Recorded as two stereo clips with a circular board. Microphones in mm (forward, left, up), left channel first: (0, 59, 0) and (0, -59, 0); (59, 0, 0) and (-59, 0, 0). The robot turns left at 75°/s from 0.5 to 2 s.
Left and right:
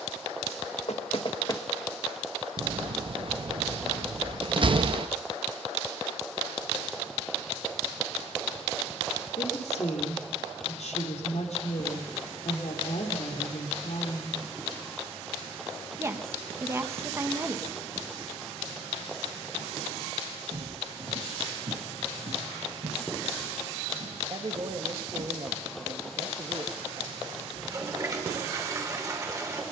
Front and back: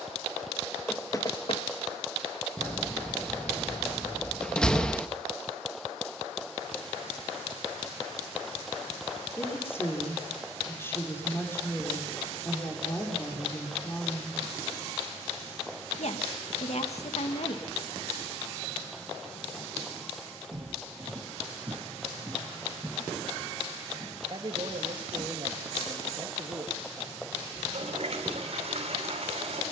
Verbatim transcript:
It was plain that she was much moved and that Oswald had been calling her. Yes, it asked if I'm ready. Every day I look for a minute, so that's a week.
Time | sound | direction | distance
0.9 | knocking | 80° left | 1.1 m
2.6 | a door slam | 80° right | 0.9 m
9.4 | a woman speaking | 70° left | 3.5 m
16.0 | a woman speaking | 25° right | 1.9 m
20.5 | footsteps | 135° right | 3.5 m
24.3 | a man speaking | 135° right | 2.0 m
27.6 | a toilet flushing | 150° right | 3 m